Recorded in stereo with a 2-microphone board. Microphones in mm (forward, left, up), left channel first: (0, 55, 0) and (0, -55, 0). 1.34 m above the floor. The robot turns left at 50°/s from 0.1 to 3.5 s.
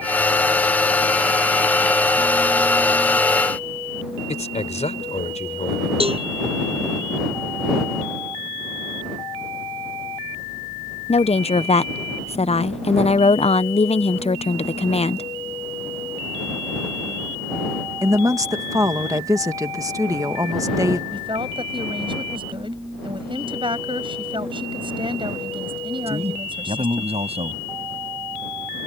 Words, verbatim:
Its exact origin, however, "No danger of that," said I, and then I rode on, leaving him to return to the command. In the months that followed, I visited the studio almost daily. We felt that the arrangement was good, and with him to back her, she felt she could stand out against any See? arguments her the sister. The other moves also.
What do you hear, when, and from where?
4.3 s a man speaking: 90° left
6.0 s a cowbell: 60° right (ahead or behind)
11.1 s a woman speaking: 70° left (ahead or behind)
18.0 s a woman speaking: 30° right (ahead or behind)
21.1 s a woman speaking: 50° right (ahead or behind)
26.1 s a man speaking: 65° right (ahead or behind)